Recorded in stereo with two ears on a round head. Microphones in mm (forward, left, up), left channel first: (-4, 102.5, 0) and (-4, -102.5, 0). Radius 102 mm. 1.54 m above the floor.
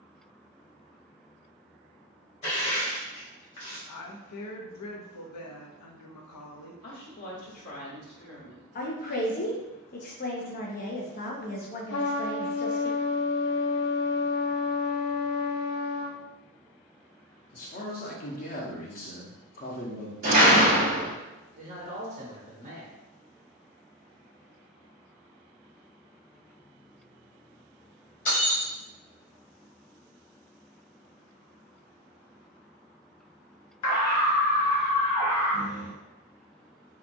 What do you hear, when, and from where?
2.4 s crushing: 25° left (ahead or behind), 1.6 m
3.9 s a woman speaking: 80° left, 0.6 m
6.8 s a woman speaking: 80° left, 1.3 m
8.8 s a woman speaking: 40° left (ahead or behind), 0.6 m
11.9 s a trumpet: 60° left (ahead or behind), 0.6 m
17.5 s a man speaking: 40° left (ahead or behind), 0.7 m
20.2 s a door slam: 35° right (ahead or behind), 0.9 m
21.6 s a man speaking: 35° right (ahead or behind), 0.6 m
28.3 s breaking glass: 35° left (ahead or behind), 0.8 m
33.8 s a scream: 85° left, 0.9 m